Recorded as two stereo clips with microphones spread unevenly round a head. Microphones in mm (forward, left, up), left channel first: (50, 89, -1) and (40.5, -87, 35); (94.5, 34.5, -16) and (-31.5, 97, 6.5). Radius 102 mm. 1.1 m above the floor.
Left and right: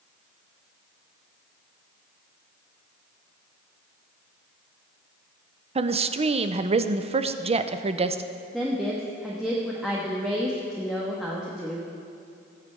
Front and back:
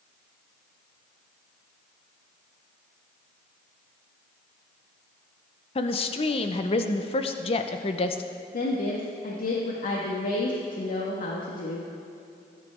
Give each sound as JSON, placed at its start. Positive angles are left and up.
{"t": 5.8, "sound": "a woman speaking", "azimuth_deg": -35, "distance_m": 0.7}
{"t": 8.5, "sound": "a woman speaking", "azimuth_deg": -5, "distance_m": 1.3}